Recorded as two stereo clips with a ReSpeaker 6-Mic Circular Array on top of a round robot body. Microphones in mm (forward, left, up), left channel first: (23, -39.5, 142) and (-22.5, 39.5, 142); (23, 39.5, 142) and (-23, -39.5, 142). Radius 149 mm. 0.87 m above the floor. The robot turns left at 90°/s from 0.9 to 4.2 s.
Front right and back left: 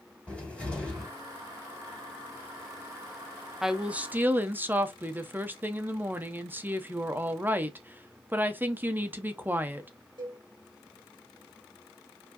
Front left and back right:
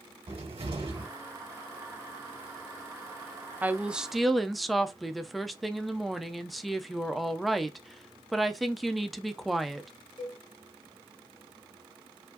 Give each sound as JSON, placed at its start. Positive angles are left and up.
{"t": 0.3, "sound": "a cupboard door", "azimuth_deg": -140, "distance_m": 1.9}
{"t": 3.6, "sound": "a woman speaking", "azimuth_deg": -160, "distance_m": 0.7}
{"t": 10.2, "sound": "a cowbell", "azimuth_deg": 90, "distance_m": 2.5}